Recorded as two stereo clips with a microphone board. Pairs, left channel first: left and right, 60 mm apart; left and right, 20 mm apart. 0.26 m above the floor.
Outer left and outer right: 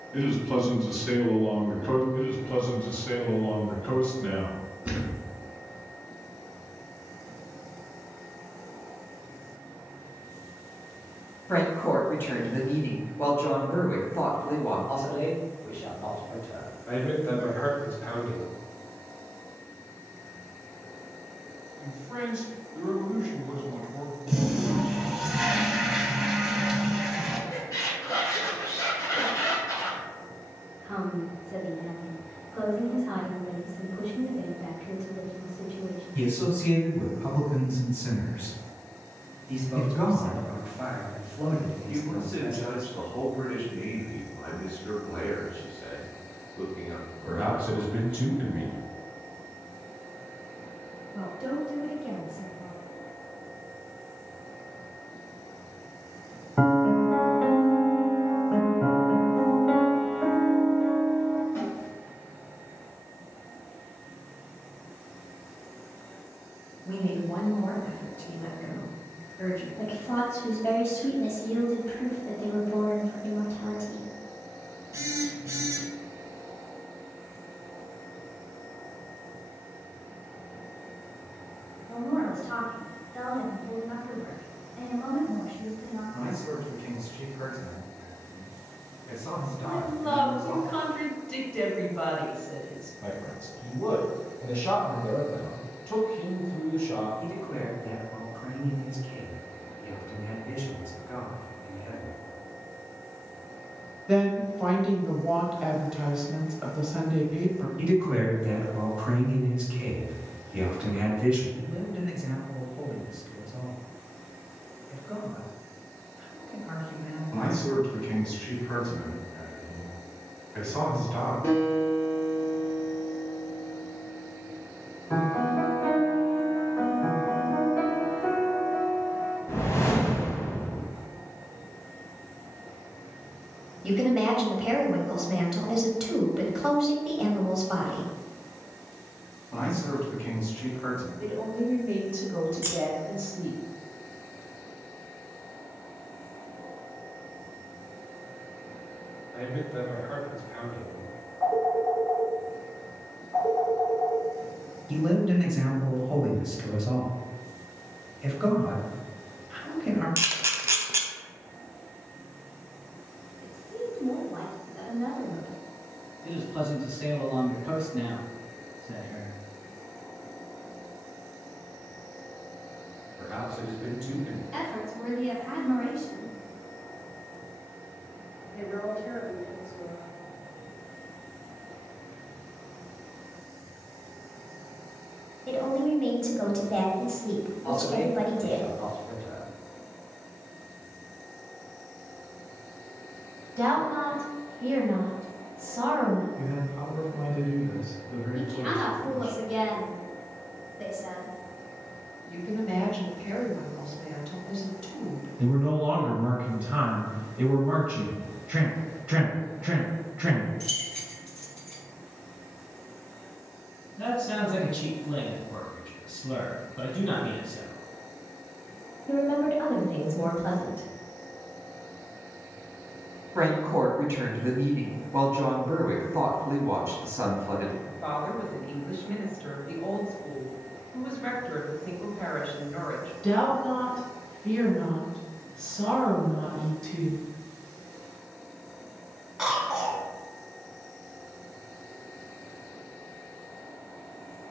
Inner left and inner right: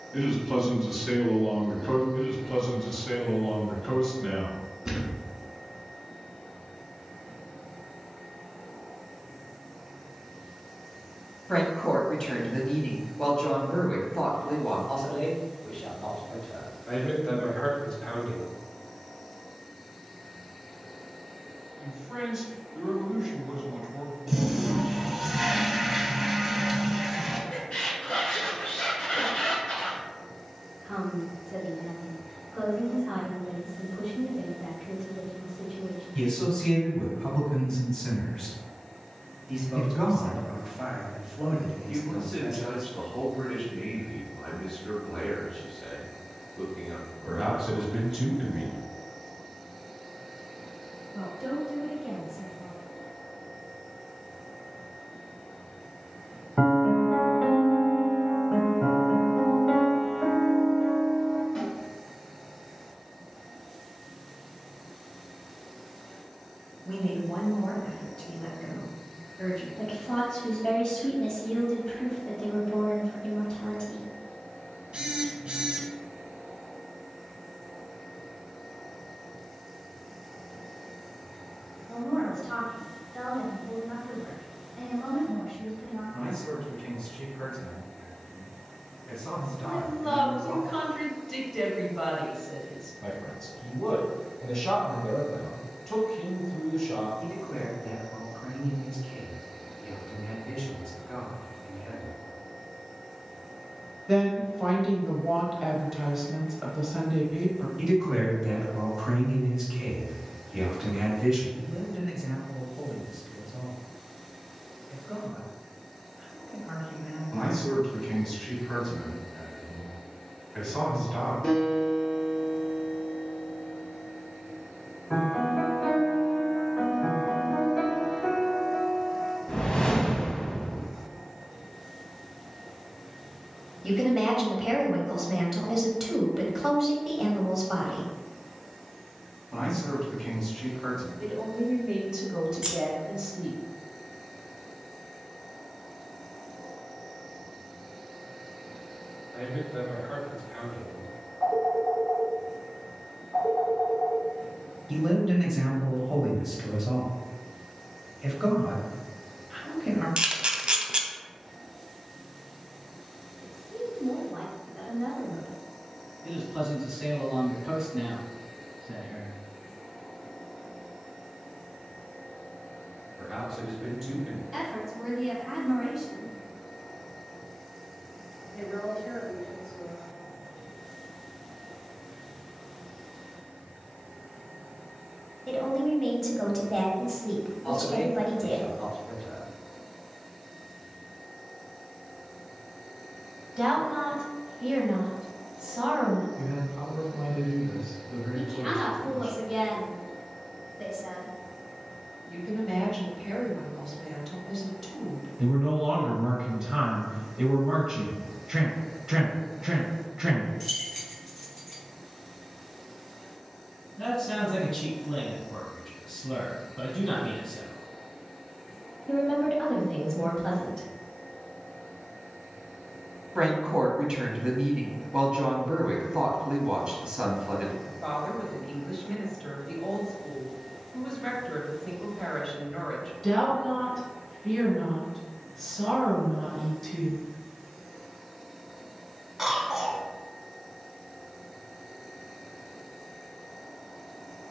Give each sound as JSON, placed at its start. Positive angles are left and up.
{"t": 0.1, "sound": "a man speaking", "side_deg": 0, "distance_m": 1.3}
{"t": 2.1, "sound": "a man speaking", "side_deg": 20, "distance_m": 1.1}
{"t": 4.8, "sound": "a thud", "side_deg": -20, "distance_m": 1.0}
{"t": 11.5, "sound": "a woman speaking", "side_deg": 40, "distance_m": 1.1}
{"t": 14.9, "sound": "a man speaking", "side_deg": 45, "distance_m": 1.6}
{"t": 16.9, "sound": "a man speaking", "side_deg": 35, "distance_m": 1.4}
{"t": 21.8, "sound": "a man speaking", "side_deg": -15, "distance_m": 0.9}
{"t": 24.3, "sound": "a toilet flushing", "side_deg": -5, "distance_m": 0.6}
{"t": 27.5, "sound": "a squeak", "side_deg": 65, "distance_m": 1.6}
{"t": 30.8, "sound": "a woman speaking", "side_deg": 0, "distance_m": 1.9}
{"t": 36.1, "sound": "a man speaking", "side_deg": 35, "distance_m": 1.7}
{"t": 39.5, "sound": "a man speaking", "side_deg": -15, "distance_m": 1.1}
{"t": 41.9, "sound": "a man speaking", "side_deg": 30, "distance_m": 1.3}
{"t": 47.2, "sound": "a man speaking", "side_deg": -15, "distance_m": 1.4}
{"t": 51.1, "sound": "a woman speaking", "side_deg": -15, "distance_m": 1.2}
{"t": 56.6, "sound": "a piano", "side_deg": 5, "distance_m": 0.5}
{"t": 61.5, "sound": "a snare drum", "side_deg": 40, "distance_m": 1.9}
{"t": 66.8, "sound": "a woman speaking", "side_deg": 35, "distance_m": 1.1}
{"t": 69.8, "sound": "a woman speaking", "side_deg": 40, "distance_m": 1.1}
{"t": 74.9, "sound": "a phone buzzing", "side_deg": -60, "distance_m": 0.7}
{"t": 81.9, "sound": "a woman speaking", "side_deg": 10, "distance_m": 1.3}
{"t": 86.1, "sound": "a man speaking", "side_deg": 45, "distance_m": 1.8}
{"t": 89.6, "sound": "a woman speaking", "side_deg": 15, "distance_m": 1.1}
{"t": 93.0, "sound": "a man speaking", "side_deg": 25, "distance_m": 1.5}
{"t": 97.2, "sound": "a man speaking", "side_deg": 35, "distance_m": 1.4}
{"t": 104.1, "sound": "a woman speaking", "side_deg": -10, "distance_m": 0.9}
{"t": 107.8, "sound": "a man speaking", "side_deg": -15, "distance_m": 1.2}
{"t": 111.6, "sound": "a man speaking", "side_deg": -5, "distance_m": 0.9}
{"t": 117.3, "sound": "a man speaking", "side_deg": 15, "distance_m": 2.0}
{"t": 121.4, "sound": "a guitar", "side_deg": 35, "distance_m": 1.7}
{"t": 125.1, "sound": "a piano", "side_deg": 40, "distance_m": 1.9}
{"t": 129.5, "sound": "a whoosh", "side_deg": 55, "distance_m": 0.8}
{"t": 133.8, "sound": "a woman speaking", "side_deg": -5, "distance_m": 1.0}
{"t": 139.5, "sound": "a man speaking", "side_deg": 20, "distance_m": 1.3}
{"t": 141.2, "sound": "a woman speaking", "side_deg": -30, "distance_m": 1.5}
{"t": 142.6, "sound": "scissors", "side_deg": -35, "distance_m": 0.9}
{"t": 149.3, "sound": "a man speaking", "side_deg": 5, "distance_m": 1.9}
{"t": 151.4, "sound": "a phone ringing", "side_deg": 10, "distance_m": 2.0}
{"t": 154.9, "sound": "a man speaking", "side_deg": -10, "distance_m": 1.0}
{"t": 160.2, "sound": "a camera shutter", "side_deg": -50, "distance_m": 0.5}
{"t": 163.4, "sound": "a woman speaking", "side_deg": 10, "distance_m": 1.4}
{"t": 166.2, "sound": "a man speaking", "side_deg": -15, "distance_m": 1.7}
{"t": 173.2, "sound": "a man speaking", "side_deg": -10, "distance_m": 1.4}
{"t": 174.5, "sound": "a woman speaking", "side_deg": 5, "distance_m": 1.4}
{"t": 178.5, "sound": "a woman speaking", "side_deg": 35, "distance_m": 1.8}
{"t": 185.5, "sound": "a woman speaking", "side_deg": 10, "distance_m": 1.1}
{"t": 187.6, "sound": "a man speaking", "side_deg": 40, "distance_m": 1.9}
{"t": 193.6, "sound": "a woman speaking", "side_deg": -30, "distance_m": 1.1}
{"t": 196.4, "sound": "a man speaking", "side_deg": 20, "distance_m": 1.8}
{"t": 198.3, "sound": "a woman speaking", "side_deg": -5, "distance_m": 1.3}
{"t": 202.3, "sound": "a woman speaking", "side_deg": 15, "distance_m": 1.2}
{"t": 205.4, "sound": "a man speaking", "side_deg": -20, "distance_m": 0.9}
{"t": 210.6, "sound": "keys jangling", "side_deg": 10, "distance_m": 1.7}
{"t": 214.0, "sound": "a man speaking", "side_deg": 15, "distance_m": 1.9}
{"t": 219.1, "sound": "a woman speaking", "side_deg": 40, "distance_m": 1.1}
{"t": 223.3, "sound": "a woman speaking", "side_deg": -45, "distance_m": 1.2}
{"t": 227.8, "sound": "a woman speaking", "side_deg": 25, "distance_m": 1.0}
{"t": 233.2, "sound": "a woman speaking", "side_deg": 15, "distance_m": 1.8}
{"t": 239.4, "sound": "a cough", "side_deg": -5, "distance_m": 1.2}